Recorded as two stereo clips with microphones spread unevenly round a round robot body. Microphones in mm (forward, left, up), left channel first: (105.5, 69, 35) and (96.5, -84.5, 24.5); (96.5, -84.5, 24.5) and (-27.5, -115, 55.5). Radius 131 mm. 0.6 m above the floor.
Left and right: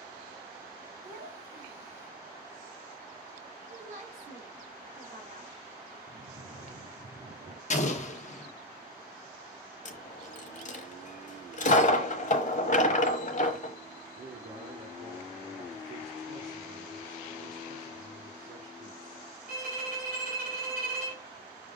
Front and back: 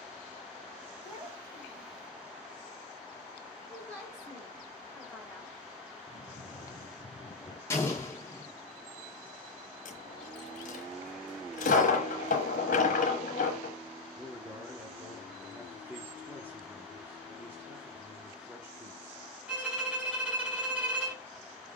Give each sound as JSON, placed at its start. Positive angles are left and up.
{"t": 1.0, "sound": "a child speaking", "azimuth_deg": -100, "distance_m": 3.5}
{"t": 3.7, "sound": "a woman speaking", "azimuth_deg": -65, "distance_m": 3.0}
{"t": 6.1, "sound": "snoring", "azimuth_deg": -50, "distance_m": 1.0}
{"t": 7.7, "sound": "an explosion", "azimuth_deg": 65, "distance_m": 1.2}
{"t": 9.8, "sound": "a dropped coin", "azimuth_deg": 50, "distance_m": 1.2}
{"t": 14.2, "sound": "a man speaking", "azimuth_deg": -80, "distance_m": 1.3}
{"t": 19.5, "sound": "a violin", "azimuth_deg": -85, "distance_m": 4.5}